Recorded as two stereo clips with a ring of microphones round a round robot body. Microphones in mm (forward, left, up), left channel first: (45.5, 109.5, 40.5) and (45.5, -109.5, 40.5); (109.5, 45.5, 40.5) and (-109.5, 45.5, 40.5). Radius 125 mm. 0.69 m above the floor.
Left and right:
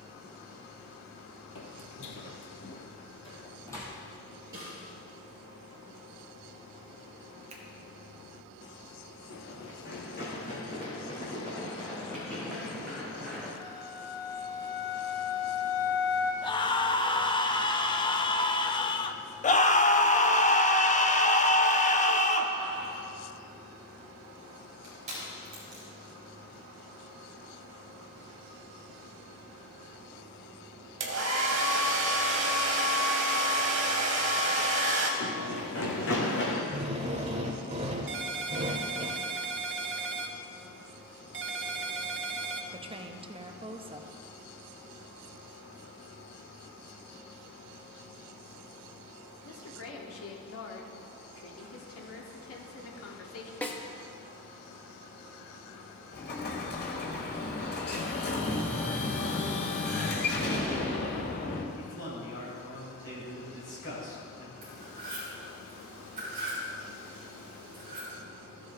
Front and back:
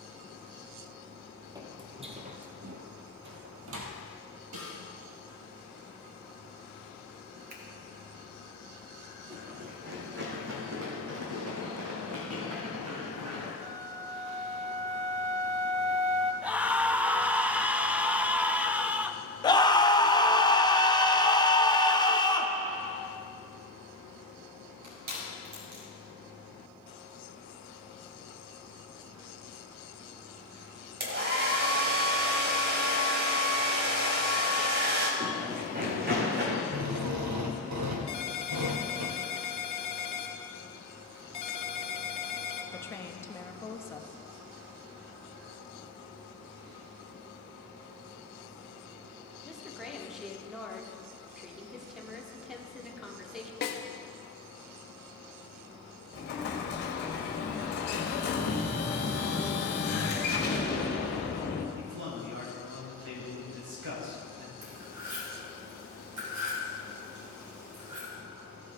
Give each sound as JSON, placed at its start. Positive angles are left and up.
{"t": 1.6, "sound": "footsteps", "azimuth_deg": 105, "distance_m": 1.2}
{"t": 4.5, "sound": "a snare drum", "azimuth_deg": -165, "distance_m": 4.0}
{"t": 7.5, "sound": "a finger snap", "azimuth_deg": -145, "distance_m": 1.2}
{"t": 9.3, "sound": "running footsteps", "azimuth_deg": 120, "distance_m": 1.9}
{"t": 13.6, "sound": "a flute", "azimuth_deg": 160, "distance_m": 0.8}
{"t": 16.4, "sound": "a scream", "azimuth_deg": 105, "distance_m": 0.6}
{"t": 19.4, "sound": "a scream", "azimuth_deg": 60, "distance_m": 0.8}
{"t": 24.8, "sound": "crushing", "azimuth_deg": -155, "distance_m": 4.0}
{"t": 31.0, "sound": "a hair dryer", "azimuth_deg": -130, "distance_m": 0.8}
{"t": 35.2, "sound": "running footsteps", "azimuth_deg": 120, "distance_m": 2.0}
{"t": 36.7, "sound": "a drill", "azimuth_deg": -155, "distance_m": 0.9}
{"t": 38.1, "sound": "a ringtone", "azimuth_deg": -65, "distance_m": 0.9}
{"t": 42.7, "sound": "a woman speaking", "azimuth_deg": -65, "distance_m": 0.7}
{"t": 49.5, "sound": "a woman speaking", "azimuth_deg": 90, "distance_m": 1.6}
{"t": 53.6, "sound": "a snare drum", "azimuth_deg": 10, "distance_m": 1.2}
{"t": 56.1, "sound": "an explosion", "azimuth_deg": 45, "distance_m": 1.5}
{"t": 61.8, "sound": "a man speaking", "azimuth_deg": 145, "distance_m": 3.5}
{"t": 64.6, "sound": "cutlery clinking", "azimuth_deg": -160, "distance_m": 3.5}